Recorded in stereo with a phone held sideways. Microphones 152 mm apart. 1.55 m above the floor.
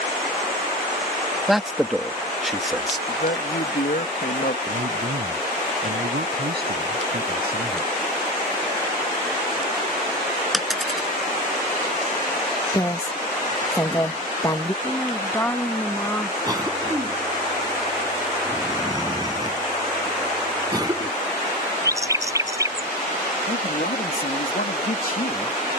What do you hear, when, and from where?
1.5 s a man speaking: centre (ahead or behind)
3.1 s a man speaking: 75° left (ahead or behind)
4.7 s a man speaking: 85° right
10.5 s a dropped coin: centre (ahead or behind)
12.7 s a woman speaking: 20° left (ahead or behind)
14.8 s a woman speaking: 15° left (ahead or behind)
16.5 s a cough: 25° right (ahead or behind)
21.9 s a bird: 20° right (ahead or behind)
23.5 s a man speaking: 60° left (ahead or behind)